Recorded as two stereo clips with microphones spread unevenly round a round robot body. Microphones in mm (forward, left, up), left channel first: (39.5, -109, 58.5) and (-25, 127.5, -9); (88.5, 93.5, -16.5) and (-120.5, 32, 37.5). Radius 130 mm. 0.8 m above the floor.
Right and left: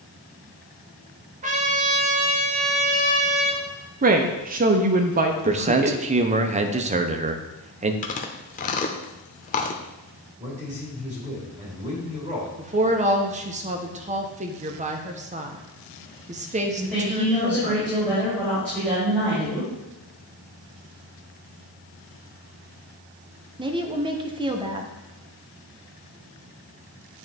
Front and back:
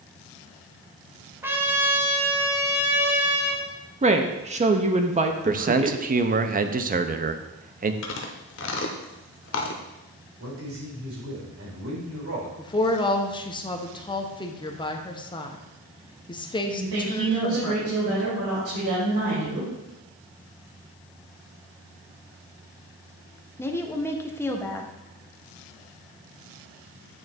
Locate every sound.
1.4 s a trumpet: 105° left, 1.1 m
4.0 s a woman speaking: 130° left, 0.6 m
5.5 s a man speaking: 140° left, 0.6 m
8.0 s chewing: 30° right, 0.6 m
10.4 s a man speaking: 175° left, 4 m
12.6 s a woman speaking: 70° left, 0.8 m
16.8 s a woman speaking: 170° right, 3 m
23.6 s a woman speaking: 70° left, 0.8 m